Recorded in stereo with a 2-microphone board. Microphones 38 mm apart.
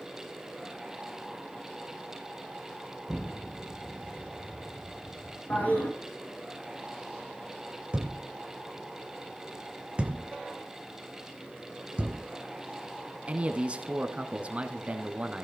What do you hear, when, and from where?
3.1 s an explosion: centre (ahead or behind), 1.2 m
5.5 s a toilet flushing: 45° left (ahead or behind), 7 m
7.9 s a thud: 35° right (ahead or behind), 1.4 m
13.3 s a man speaking: 30° right (ahead or behind), 1.5 m